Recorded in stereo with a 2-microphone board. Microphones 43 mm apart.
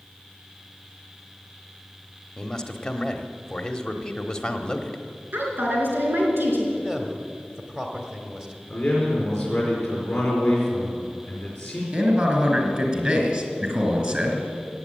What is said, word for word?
He must have come ready, for his repeater was found loaded. I thought I was doing my duty. No, the proper thing was to... William was ready to run away from him, and it seemed... In about one hundred fifty days, Nicole said.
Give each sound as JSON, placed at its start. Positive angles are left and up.
{"t": 2.4, "sound": "a man speaking", "side_deg": 15, "distance_m": 1.1}
{"t": 5.3, "sound": "a woman speaking", "side_deg": -55, "distance_m": 4.0}
{"t": 6.8, "sound": "a man speaking", "side_deg": -15, "distance_m": 1.6}
{"t": 8.7, "sound": "a man speaking", "side_deg": 15, "distance_m": 5.0}
{"t": 11.9, "sound": "a man speaking", "side_deg": -30, "distance_m": 3.0}